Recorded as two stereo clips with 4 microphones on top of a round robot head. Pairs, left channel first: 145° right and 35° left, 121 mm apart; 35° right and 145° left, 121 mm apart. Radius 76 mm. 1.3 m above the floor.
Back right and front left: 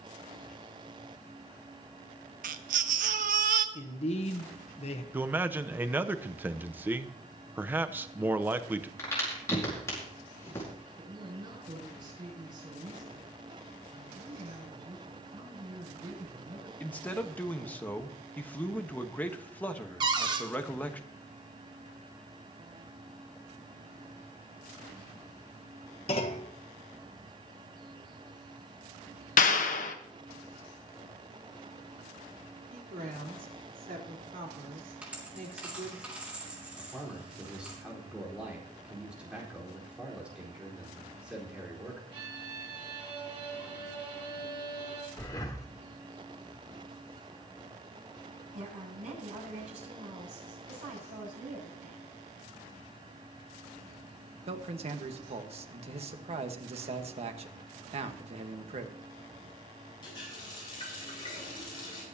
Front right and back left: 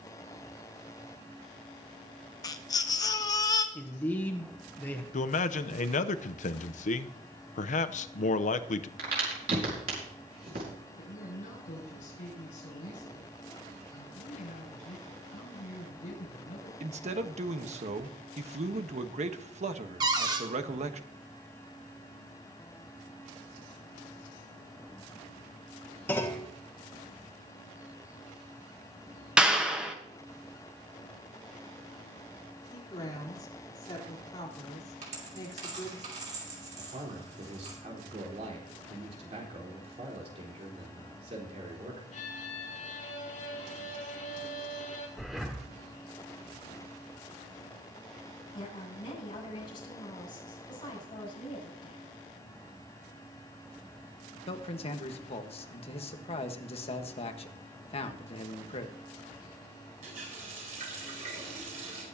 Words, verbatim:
Indeed, they have. To imagine another contingency, perhaps more likely to... They are not going to escape me so easily. I imagine how you didn't know. Instead of doing so, he flew into a great flutter at the recollection. Grounds, set with coppers, makes a good a farmer for his outdoor life can use tobacco with far less danger than a sedentary worker. There are many other interesting mollusks besides those here. Felt Prince Andrew's pulse, and to his surprise and dissatisfaction, found at the head of the crib.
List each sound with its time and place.
2.4 s a baby crying: 25° left, 0.7 m
3.8 s a man speaking: 110° right, 1.1 m
5.1 s a man speaking: 40° right, 0.8 m
9.0 s a crack: 145° left, 5.5 m
11.0 s a woman speaking: 20° right, 7.5 m
16.8 s a man speaking: 140° left, 1.2 m
20.0 s a cupboard door: 90° left, 1.4 m
26.1 s a clunk: 110° right, 1.3 m
29.4 s a clap: 130° right, 1.2 m
32.7 s a woman speaking: 25° left, 4 m
35.0 s a dropped coin: 115° left, 4 m
36.8 s a man speaking: 115° left, 4 m
42.1 s a violin: 15° right, 4 m
45.2 s breathing: 125° right, 1.0 m
48.5 s a woman speaking: 15° left, 8 m
54.5 s a man speaking: straight ahead, 1.4 m
60.0 s a running tap: 160° left, 7 m